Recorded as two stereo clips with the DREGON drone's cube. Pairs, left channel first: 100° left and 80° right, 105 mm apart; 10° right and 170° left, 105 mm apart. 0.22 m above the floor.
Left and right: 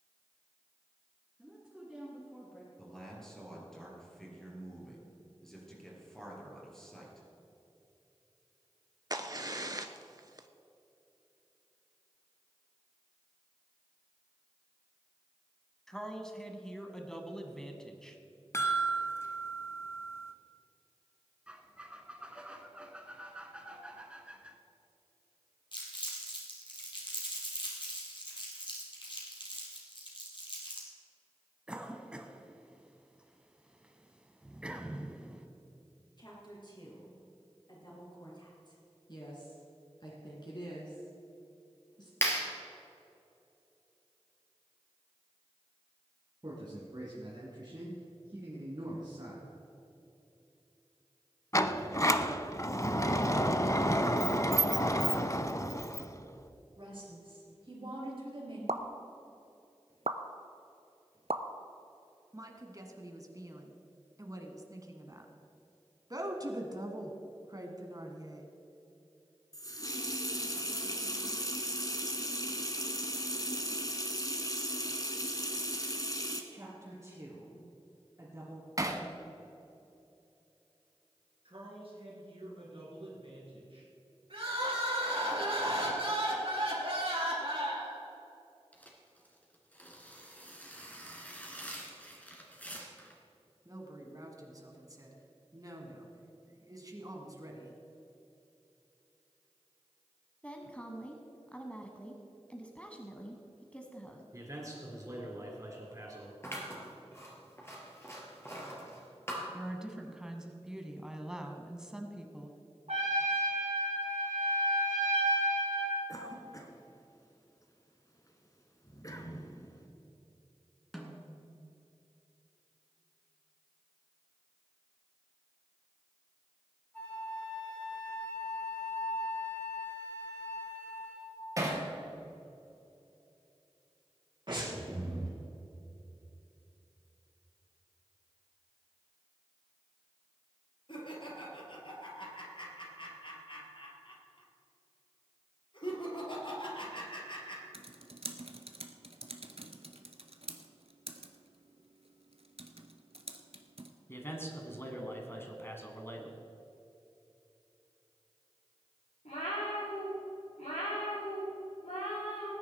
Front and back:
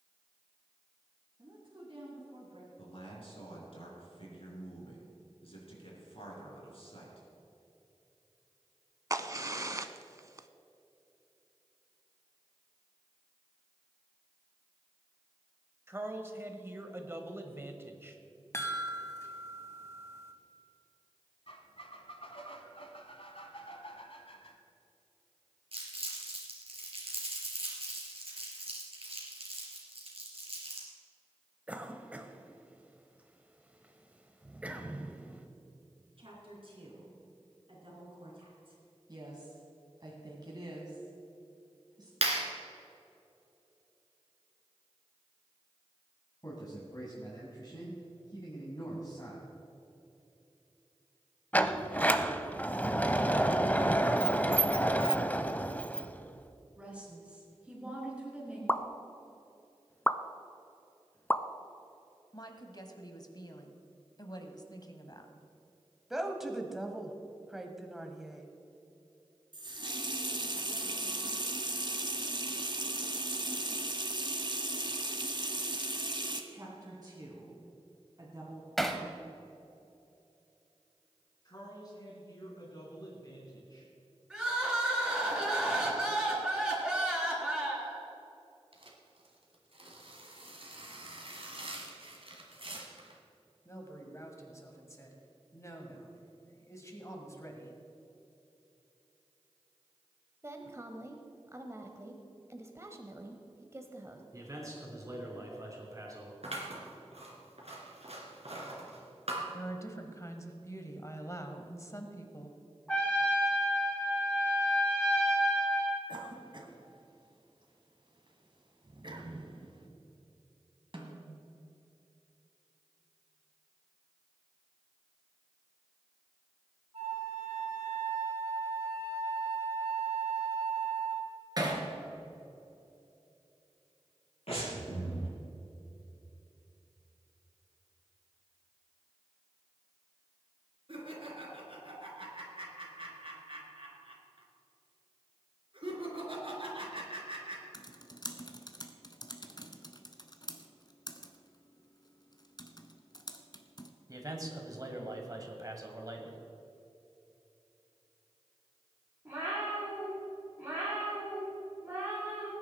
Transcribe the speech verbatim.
The lad saw a dark figure moving, as if to get farther out of sight. Charles had here a double advantage. Chapter two, a double quartet. Yes, I think it is. Porthos embraced Madame Touché, heaving an enormous sigh. Restless, he wandered through the main. Mike could guess what he was feeling and what he was thinking about. Go to the devil, cried Thénardier. Chapter two, a double. Charles had here a double advantage. Milbury roused himself and said, No, no. Is she almost ready? Then calmly, automatically, and dispassionately, he kissed the host. The events of his later life I shall pass over. There are different kinds of beauty, I allow, and some people... The events of his later life I shall pass over lightly.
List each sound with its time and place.
1.4 s a woman speaking: 155° right, 1.9 m; by 2.7 s straight behind, 3.5 m
2.8 s a man speaking: 15° left, 4 m
9.1 s a crack: 130° right, 0.6 m
15.9 s a man speaking: 175° left, 1.1 m
18.5 s a chime: 45° left, 1.0 m
21.5 s a squeak: straight ahead, 1.2 m
25.7 s crumpling: 140° left, 3 m
31.7 s a cough: 140° right, 1.0 m
36.2 s a woman speaking: 140° left, 4 m
39.1 s a woman speaking: 130° left, 2 m
42.2 s a clap: 165° left, 2.5 m
46.4 s a man speaking: 50° right, 2 m
51.5 s a sliding door: 60° left, 0.5 m
56.8 s a woman speaking: 110° right, 4 m
58.7 s a pop: 85° right, 0.5 m
62.3 s a woman speaking: 40° right, 1.4 m
66.1 s a woman speaking: 105° right, 1.2 m
69.5 s a running tap: 140° left, 1.0 m
76.5 s a woman speaking: 135° right, 2.5 m
78.8 s hammering: 95° right, 1.1 m
81.5 s a man speaking: 60° right, 2.5 m
84.3 s crying: 105° right, 4 m
88.7 s tearing paper: 175° left, 1.9 m
93.7 s a man speaking: 55° right, 2.0 m
100.4 s a woman speaking: 160° left, 1.0 m
104.3 s a man speaking: 135° right, 3.5 m
106.4 s scissors: 165° left, 2.5 m
109.5 s a woman speaking: 5° right, 1.2 m
112.9 s a trumpet: 90° right, 4 m
116.1 s a cough: 150° left, 1.6 m
120.9 s a snare drum: 170° right, 2 m
126.9 s a flute: 170° left, 3 m
131.6 s hammering: 140° right, 2.5 m
134.5 s breathing: 35° right, 4.5 m
140.9 s laughter: 135° left, 3 m
147.7 s typing on a keyboard: 60° right, 0.9 m
154.1 s a man speaking: 150° left, 1.7 m
159.2 s a cat meowing: 105° left, 4.5 m